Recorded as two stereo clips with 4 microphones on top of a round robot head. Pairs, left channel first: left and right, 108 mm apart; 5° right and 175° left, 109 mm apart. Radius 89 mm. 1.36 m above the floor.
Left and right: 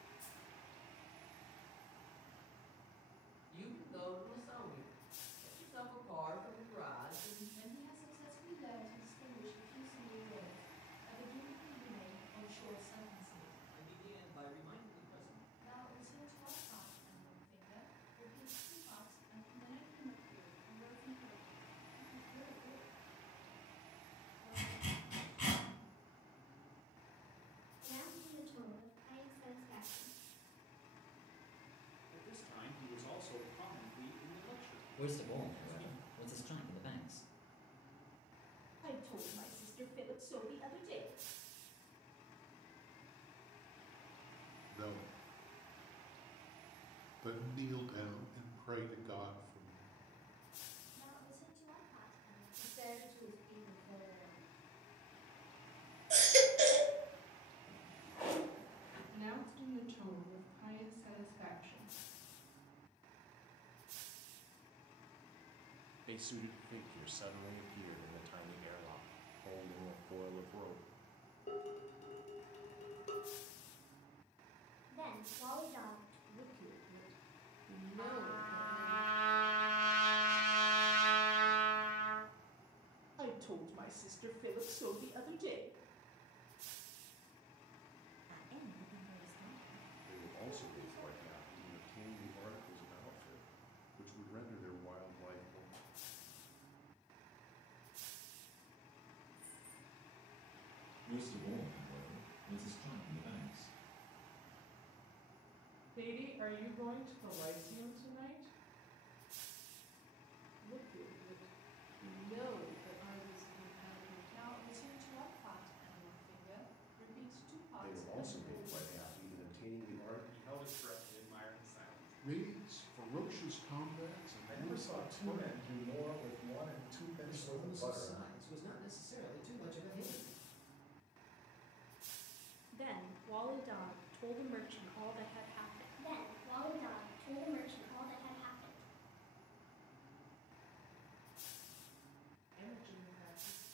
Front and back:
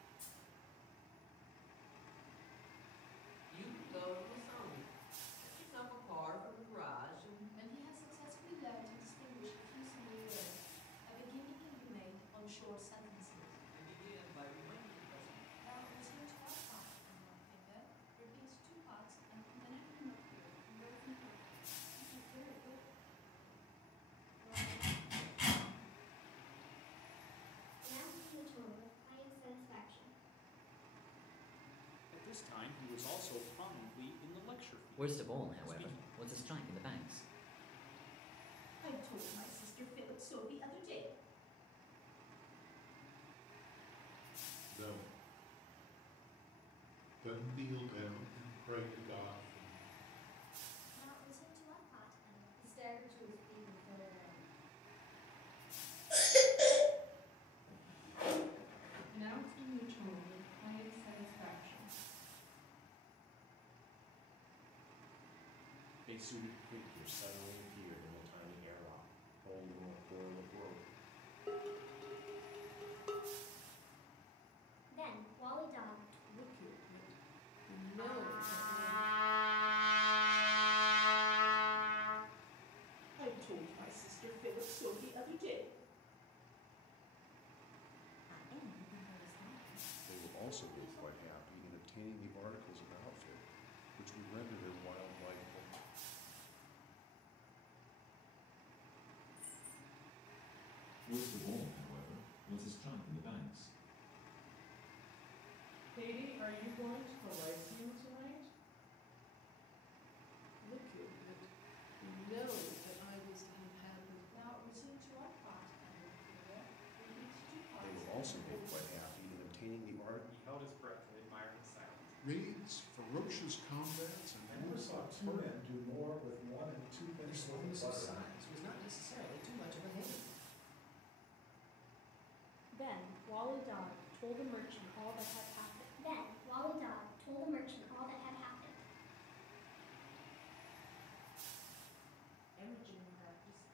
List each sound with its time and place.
0.2 s a dropped coin: 30° left, 2 m
3.5 s a woman speaking: 10° left, 2.5 m
7.5 s a woman speaking: 5° left, 3 m
13.7 s a man speaking: 20° right, 1.4 m
15.6 s a woman speaking: 10° left, 2.5 m
19.5 s a woman speaking: 105° right, 2.5 m
24.5 s a zipper: 5° left, 3 m
27.8 s a woman speaking: 65° right, 1.4 m
32.1 s a man speaking: 35° left, 0.6 m
35.0 s a man speaking: 95° left, 0.5 m
38.8 s a woman speaking: straight ahead, 2.5 m
44.7 s a man speaking: 145° right, 0.8 m
51.0 s a woman speaking: 60° left, 1.6 m
52.6 s a woman speaking: 100° right, 1.8 m
56.1 s a baby crying: 95° right, 0.5 m
57.7 s a drawer: straight ahead, 2.5 m
59.1 s a woman speaking: 110° right, 2.5 m
66.1 s a man speaking: 135° right, 0.5 m
71.5 s dishes clattering: 95° left, 0.6 m
74.9 s a woman speaking: 20° right, 1.0 m
76.3 s a woman speaking: 40° right, 0.7 m
78.0 s a trumpet: 105° right, 1.8 m
83.2 s a woman speaking: 145° right, 0.6 m
88.3 s a woman speaking: 65° right, 0.6 m
90.0 s a man speaking: 15° left, 0.6 m
95.7 s tearing paper: 35° left, 1.8 m
99.4 s keys jangling: 15° left, 2.5 m
101.1 s a man speaking: 50° right, 1.5 m
106.0 s a woman speaking: 100° right, 0.9 m
110.6 s a woman speaking: 10° right, 0.8 m
114.3 s a woman speaking: 115° right, 1.8 m
117.8 s a man speaking: 20° left, 0.7 m
120.3 s a man speaking: 5° left, 1.8 m
122.2 s a man speaking: 5° right, 0.5 m
124.5 s a man speaking: 145° right, 1.8 m
127.3 s a man speaking: 50° left, 1.5 m
132.7 s a woman speaking: 70° right, 0.6 m
136.0 s a woman speaking: 30° right, 1.3 m
142.6 s a woman speaking: 85° right, 0.9 m